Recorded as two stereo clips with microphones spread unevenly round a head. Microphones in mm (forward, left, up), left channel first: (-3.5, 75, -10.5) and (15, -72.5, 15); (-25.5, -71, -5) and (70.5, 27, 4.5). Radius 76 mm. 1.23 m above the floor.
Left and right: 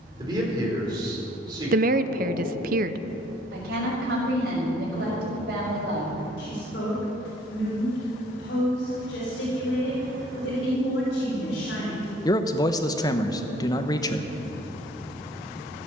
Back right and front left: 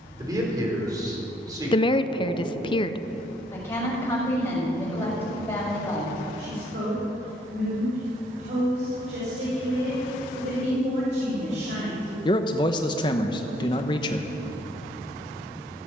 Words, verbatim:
The married pair disappeared. I cannot comprehend neglecting family life. She spoke, moved, posed, gesticulated with an inborn genius shining. Europe's voiceless tremors do not reach her.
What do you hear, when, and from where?
0.2 s a man speaking: 20° right, 4 m
1.7 s a woman speaking: 100° right, 0.6 m
3.5 s a woman speaking: 65° right, 5.5 m
6.4 s a woman speaking: 75° left, 4 m
12.2 s a man speaking: 160° left, 0.9 m